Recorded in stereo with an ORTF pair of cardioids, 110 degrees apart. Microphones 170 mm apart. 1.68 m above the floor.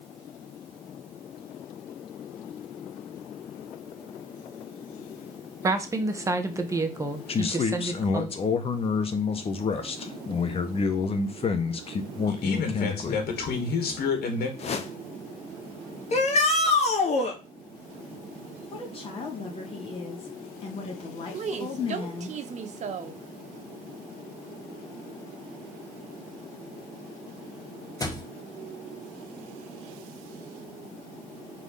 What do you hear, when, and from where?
5.6 s a woman speaking: 20° right, 1.3 m
7.3 s a man speaking: 35° left, 1.2 m
12.3 s a man speaking: 65° left, 2.5 m
14.6 s a whoosh: 40° left, 0.9 m
16.1 s a shout: 40° left, 2.5 m
18.7 s a woman speaking: 35° left, 3 m
21.3 s a woman speaking: 45° right, 1.2 m
28.0 s a thud: 20° left, 3.5 m